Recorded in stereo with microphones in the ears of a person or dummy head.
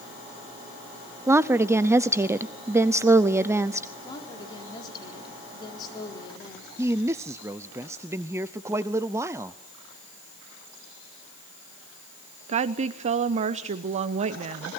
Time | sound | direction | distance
1.3 | a woman speaking | 10° right (ahead or behind) | 0.7 m
4.0 | a woman speaking | 25° left (ahead or behind) | 4 m
6.8 | a man speaking | 15° right (ahead or behind) | 0.6 m
12.5 | a woman speaking | 35° right (ahead or behind) | 0.9 m